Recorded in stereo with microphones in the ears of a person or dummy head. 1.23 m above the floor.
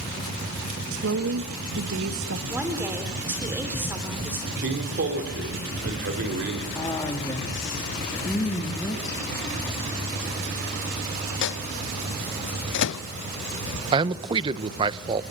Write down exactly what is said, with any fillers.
Slowly, he gazed up. One day, he ate someone. King poverty and having really. Ah, yes. Mm-hmm. I am acquainted with my fault.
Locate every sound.
0.9 s a woman speaking: 65° right (ahead or behind), 2.5 m
2.5 s a woman speaking: 10° right (ahead or behind), 3.5 m
4.5 s a man speaking: 55° right (ahead or behind), 4.5 m
6.8 s a woman speaking: 20° left (ahead or behind), 3 m
11.4 s a microwave: 60° left (ahead or behind), 0.7 m
13.9 s a man speaking: 25° right (ahead or behind), 0.9 m